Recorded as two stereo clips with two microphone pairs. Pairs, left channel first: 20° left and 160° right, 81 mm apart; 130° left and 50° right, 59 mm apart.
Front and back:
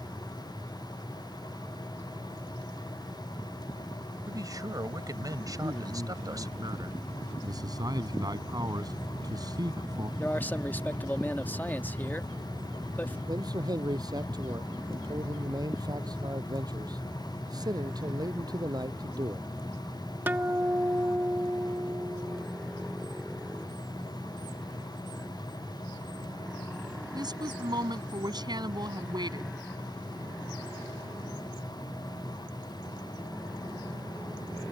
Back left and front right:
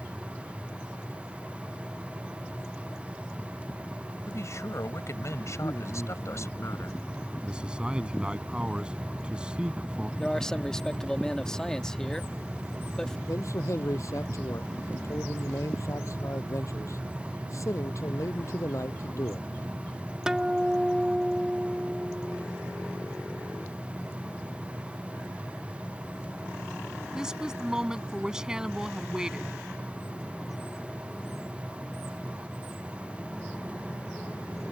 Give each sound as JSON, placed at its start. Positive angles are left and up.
{"t": 4.3, "sound": "a man speaking", "azimuth_deg": 160}
{"t": 5.6, "sound": "a man speaking", "azimuth_deg": 165}
{"t": 7.4, "sound": "a man speaking", "azimuth_deg": -125}
{"t": 10.2, "sound": "a man speaking", "azimuth_deg": 60}
{"t": 13.3, "sound": "a man speaking", "azimuth_deg": 160}
{"t": 20.3, "sound": "a guitar", "azimuth_deg": -120}
{"t": 27.1, "sound": "a woman speaking", "azimuth_deg": -130}